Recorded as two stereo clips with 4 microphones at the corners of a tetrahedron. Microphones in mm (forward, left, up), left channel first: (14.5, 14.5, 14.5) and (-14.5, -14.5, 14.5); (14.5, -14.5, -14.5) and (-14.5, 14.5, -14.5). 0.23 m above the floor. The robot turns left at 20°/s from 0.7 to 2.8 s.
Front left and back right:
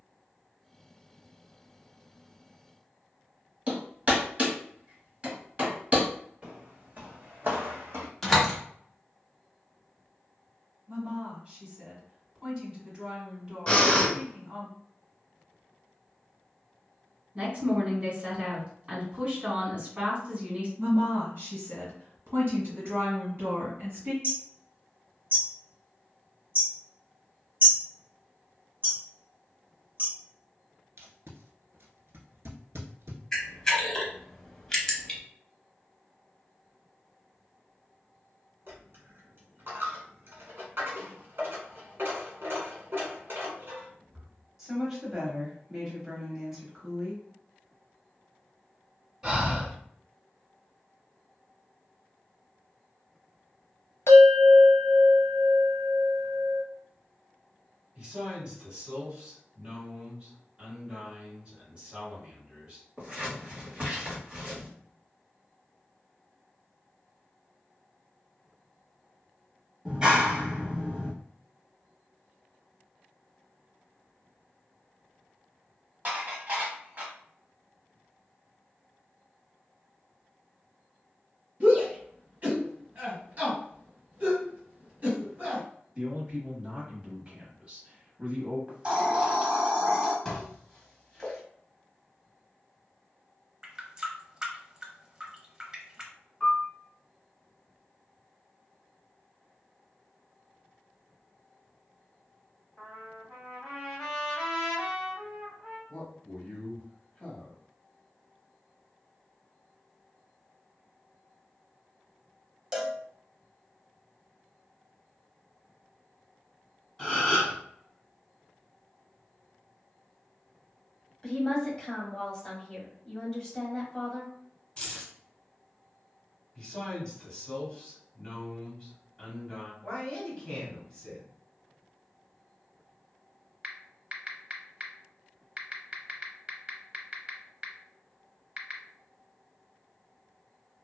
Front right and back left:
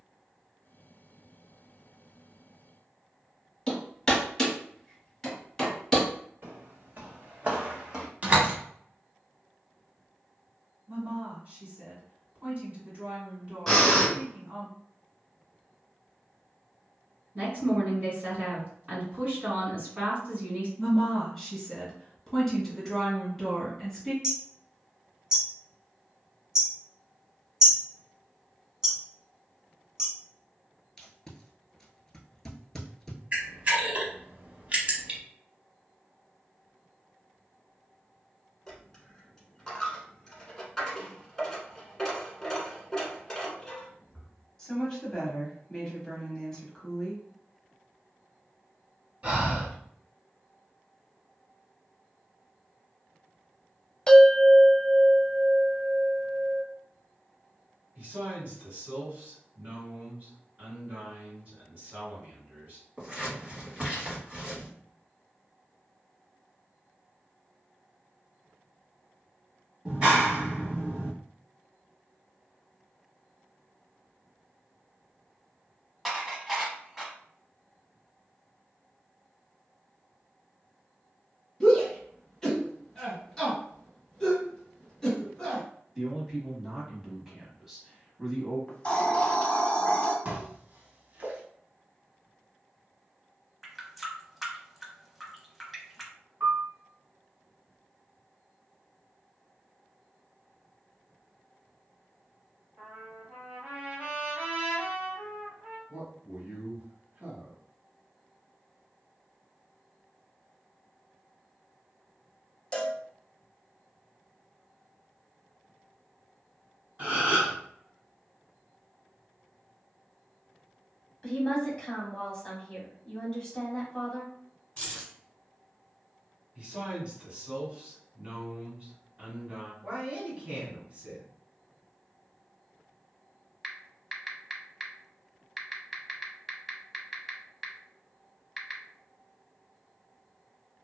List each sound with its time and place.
3.7 s hammering: 110° right, 1.4 m
6.4 s footsteps: 165° left, 1.3 m; by 8.1 s 150° right, 0.8 m
8.2 s a door slam: 125° left, 1.0 m
10.9 s a woman speaking: 160° left, 2.0 m
13.7 s breathing: 20° left, 0.9 m
17.4 s a woman speaking: 175° left, 1.8 m
20.8 s a woman speaking: 120° right, 1.6 m
24.2 s hammering: 155° right, 1.2 m
31.0 s tape being pulled: 125° right, 0.7 m
33.3 s a camera shutter: 110° left, 0.8 m
38.7 s a dropped coin: 125° right, 1.1 m
44.6 s a woman speaking: 80° right, 1.1 m
49.2 s breathing: 160° left, 1.5 m
54.1 s a bell: 25° left, 0.6 m
58.0 s a man speaking: 170° left, 1.9 m
63.0 s scissors: 170° right, 1.6 m
69.8 s a clap: 175° left, 1.1 m
76.0 s dishes clattering: 140° right, 1.1 m
81.6 s a shout: 120° right, 1.9 m
86.0 s a man speaking: 160° right, 1.1 m
88.7 s a hiss: 90° right, 0.8 m
90.2 s dishes clattering: 115° left, 0.8 m
93.6 s a running tap: 135° right, 0.6 m
96.4 s a piano: 120° left, 1.8 m
102.8 s a trumpet: 140° left, 1.8 m
105.9 s a man speaking: 90° left, 1.2 m
112.7 s a cowbell: 80° right, 0.5 m
117.0 s a gasp: 125° left, 1.8 m
121.2 s a woman speaking: 10° right, 1.0 m
124.8 s keys jangling: 5° right, 1.2 m
126.5 s a man speaking: 100° left, 1.2 m
129.8 s a man speaking: 95° left, 1.4 m
133.6 s typing on a keyboard: 140° right, 0.5 m